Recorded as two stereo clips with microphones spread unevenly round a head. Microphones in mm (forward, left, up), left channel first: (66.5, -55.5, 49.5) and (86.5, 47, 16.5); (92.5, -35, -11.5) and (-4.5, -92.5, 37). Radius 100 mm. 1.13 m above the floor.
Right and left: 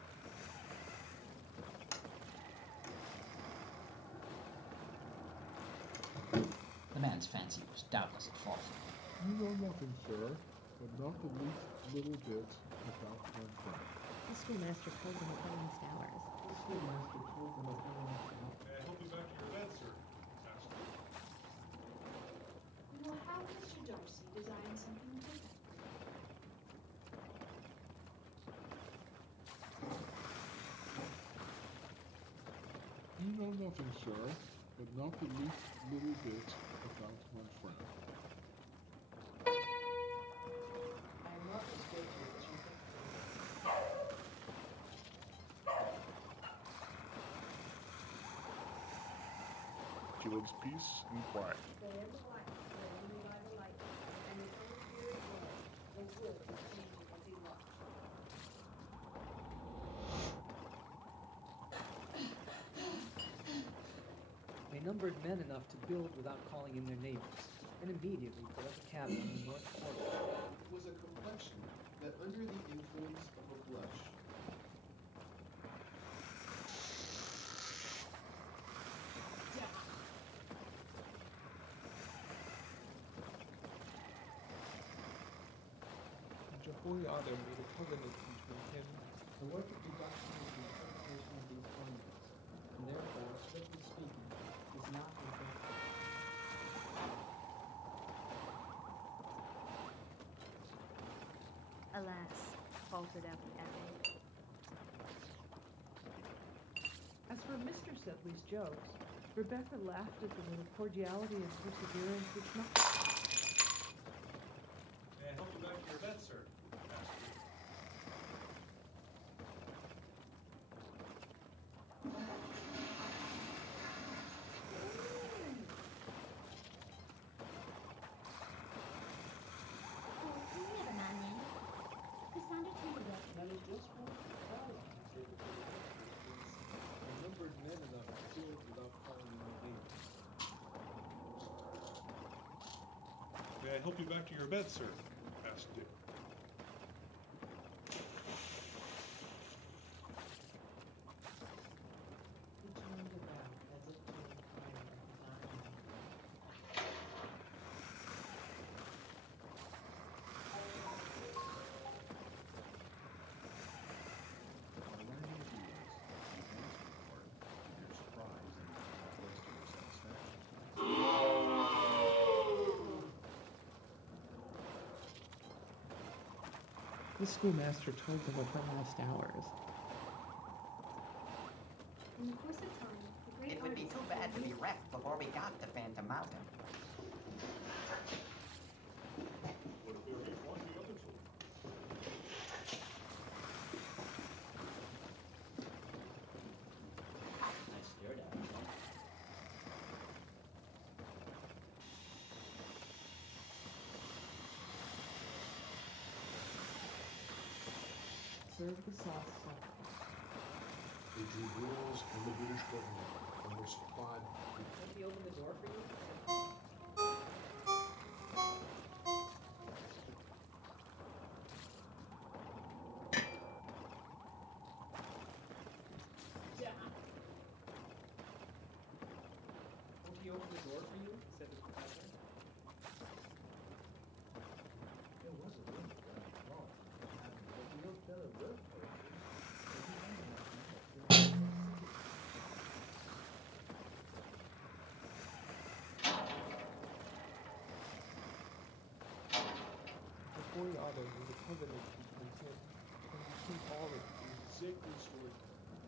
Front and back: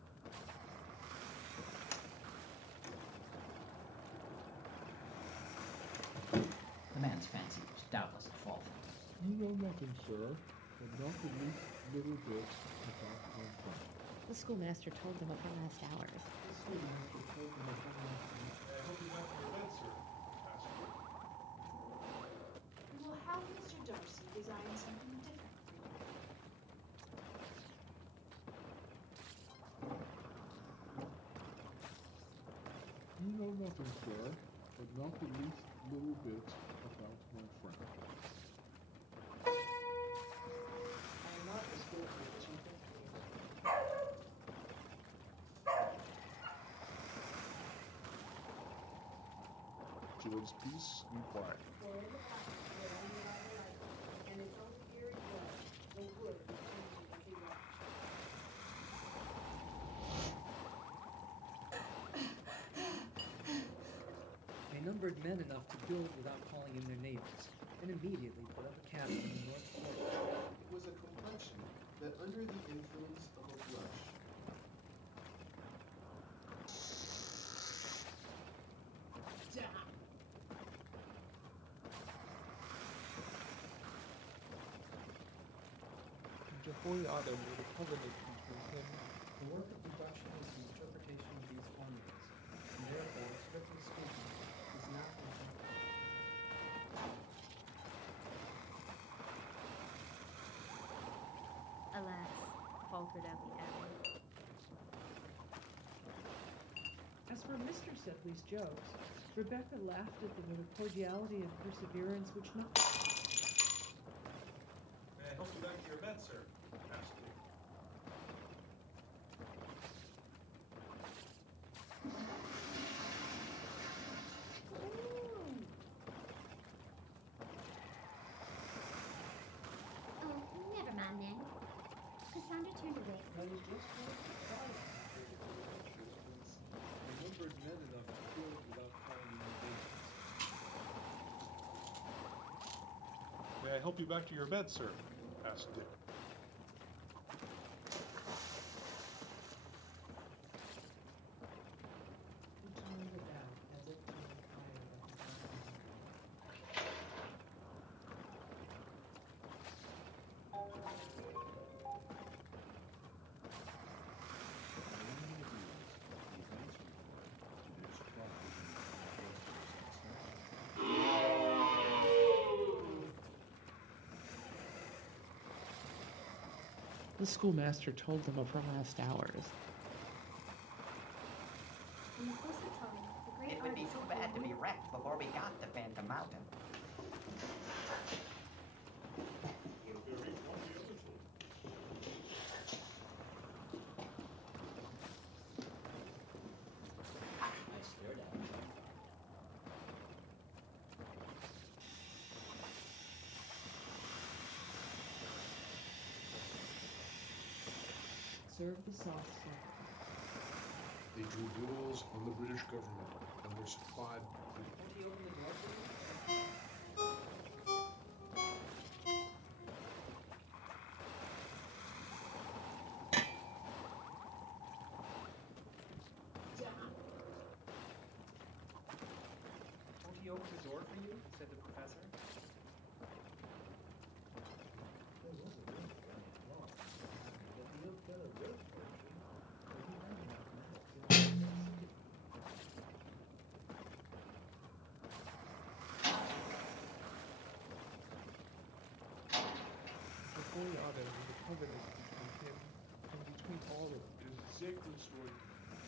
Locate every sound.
1.9 s a sliding door: 50° right, 1.8 m
6.9 s a man speaking: 80° left, 1.2 m
9.2 s a man speaking: 175° right, 0.6 m
14.3 s a woman speaking: 125° right, 0.7 m
16.4 s a woman speaking: 150° right, 2 m
18.6 s a man speaking: 90° right, 5.5 m
22.9 s a woman speaking: 55° right, 5 m
29.8 s a crack: 85° right, 5.5 m
33.2 s a man speaking: 90° left, 0.6 m
39.5 s a piano: 15° right, 0.6 m
41.2 s a woman speaking: 90° right, 3.5 m
43.6 s a dog barking: 110° right, 1.4 m
50.2 s a man speaking: 20° left, 0.5 m
51.8 s a woman speaking: 105° right, 3.5 m
58.7 s a whoosh: 175° right, 1.7 m
61.7 s breathing: 125° right, 1.2 m
63.2 s a clink: 105° right, 5.5 m
64.7 s a man speaking: 170° left, 0.6 m
69.0 s a toilet flushing: 155° right, 3.5 m
70.6 s a man speaking: 80° right, 4 m
74.4 s footsteps: 175° right, 1.5 m; by 75.5 s 125° right, 1.1 m
76.7 s a squeak: 45° right, 0.9 m
79.5 s a woman speaking: 175° right, 1.4 m
86.5 s a woman speaking: 90° right, 0.8 m
89.4 s a man speaking: 155° right, 1.8 m
95.6 s a trumpet: straight behind, 1.2 m
97.0 s a pop: 95° right, 5.5 m
101.9 s a woman speaking: 20° right, 0.7 m
104.0 s a clink: 75° left, 0.6 m
107.3 s a woman speaking: 155° left, 0.7 m
112.8 s breaking glass: straight ahead, 0.9 m
115.2 s a man speaking: 80° right, 5 m
122.0 s a toilet flushing: 170° left, 0.7 m
124.7 s a cat meowing: 140° left, 1.0 m
130.2 s a woman speaking: 145° right, 0.8 m
133.3 s a woman speaking: 100° right, 6 m
137.1 s a man speaking: 160° right, 1.8 m
140.4 s chewing: 165° right, 0.8 m
143.6 s a man speaking: 95° right, 0.8 m
147.9 s a splash: 80° right, 1.3 m
152.6 s a woman speaking: 145° right, 4 m
156.4 s a splash: 70° right, 4 m
160.5 s a ringtone: 85° right, 6.5 m
164.9 s a man speaking: 150° left, 1.4 m
170.8 s a scream: 150° right, 3.5 m
177.2 s a woman speaking: 135° right, 0.6 m
182.2 s a woman speaking: 80° right, 3.5 m
183.5 s a man speaking: 45° right, 3 m
186.7 s footsteps: 60° right, 3.5 m; by 190.7 s 100° right, 5 m
189.8 s a man speaking: 165° right, 2.5 m
191.4 s footsteps: 15° left, 1.3 m; by 198.6 s 85° right, 3.5 m
197.7 s a man speaking: 90° right, 4.5 m
201.8 s sawing: 150° right, 2.5 m
208.5 s a woman speaking: straight behind, 0.8 m
211.1 s a man speaking: 55° right, 2 m
214.8 s a man speaking: 135° right, 2 m
216.3 s a ringtone: 15° left, 0.9 m
220.0 s knocking: 120° right, 0.6 m
226.6 s a woman speaking: 90° right, 6 m
230.0 s a man speaking: 75° right, 2 m
235.2 s a man speaking: 155° left, 1.3 m
241.1 s a snare drum: 35° left, 0.8 m
246.0 s a door slam: 85° right, 5.5 m
250.2 s a woman speaking: 170° right, 0.5 m
254.2 s a man speaking: 70° right, 2 m